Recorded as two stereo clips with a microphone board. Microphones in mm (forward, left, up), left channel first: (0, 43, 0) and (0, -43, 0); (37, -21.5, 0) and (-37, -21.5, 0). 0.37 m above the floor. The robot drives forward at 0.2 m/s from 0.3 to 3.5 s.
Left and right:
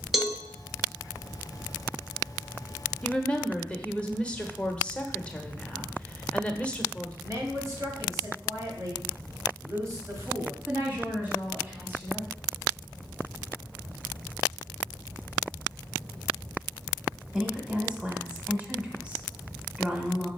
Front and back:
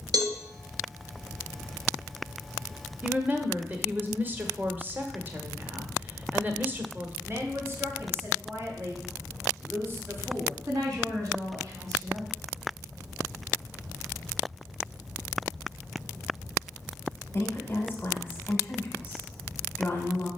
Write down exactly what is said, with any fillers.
He remembered that he was Mister Forbes' secretary now, and that Mister Forbes... Manwood struck and said quietly, "Loose the fool." The night orders are all at house, you know. Then he put down his glass and turned to us, drawing a long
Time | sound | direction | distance
0.1 | a cowbell | 175° right | 1.0 m
3.0 | a woman speaking | 145° left | 0.8 m
7.2 | a woman speaking | 135° right | 1.9 m
10.7 | a woman speaking | 155° right | 2.5 m
17.3 | a woman speaking | 25° right | 1.5 m